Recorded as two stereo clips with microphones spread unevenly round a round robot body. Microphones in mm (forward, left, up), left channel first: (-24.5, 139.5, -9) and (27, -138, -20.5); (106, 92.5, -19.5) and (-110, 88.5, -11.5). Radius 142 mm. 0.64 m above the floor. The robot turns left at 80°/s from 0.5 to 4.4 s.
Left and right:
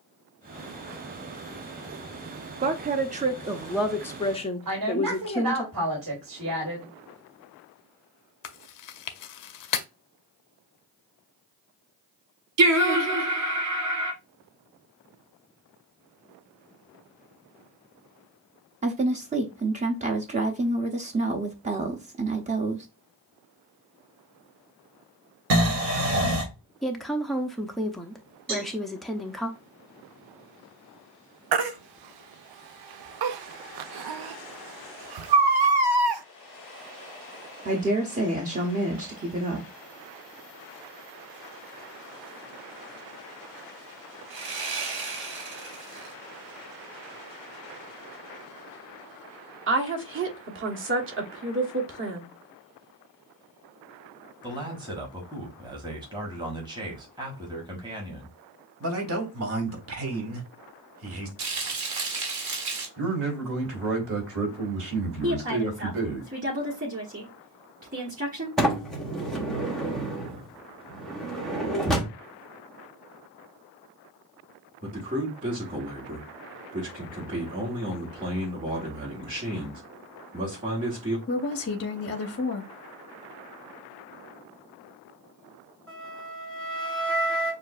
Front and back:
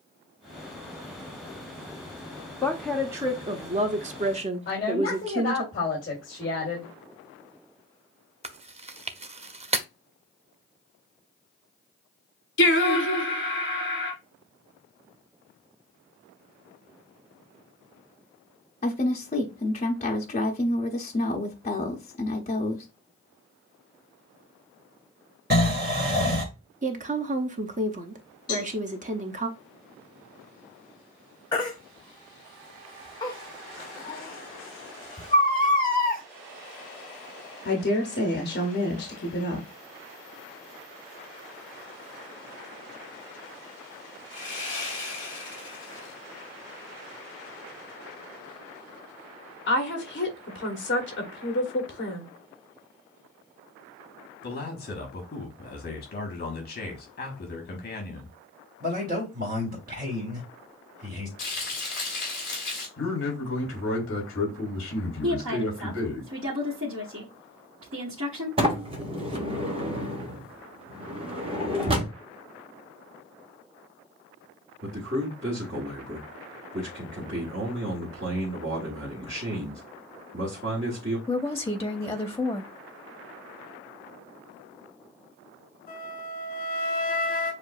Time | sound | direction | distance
2.6 | a woman speaking | 65° right | 0.6 m
4.7 | a woman speaking | 55° right | 2.5 m
8.4 | chewing | 120° left | 0.7 m
12.6 | singing | 45° right | 1.2 m
18.8 | a woman speaking | 35° right | 0.7 m
25.5 | snoring | 120° right | 1.5 m
26.8 | a woman speaking | 165° right | 0.6 m
28.5 | a cowbell | 30° right | 3.5 m
31.5 | a baby crying | 75° right | 0.5 m
37.6 | a woman speaking | 25° right | 0.9 m
44.3 | sawing | 65° right | 2.5 m
49.7 | a woman speaking | 40° right | 1.2 m
54.4 | a man speaking | 15° right | 1.4 m
58.8 | a man speaking | 115° right | 1.5 m
61.4 | frying | 60° right | 1.8 m
63.0 | a man speaking | 40° right | 2.5 m
65.2 | a woman speaking | 140° right | 1.4 m
68.6 | a sliding door | 165° right | 0.9 m
74.8 | a man speaking | 135° right | 1.3 m
81.3 | a woman speaking | 70° left | 0.7 m
85.9 | a flute | 10° left | 1.3 m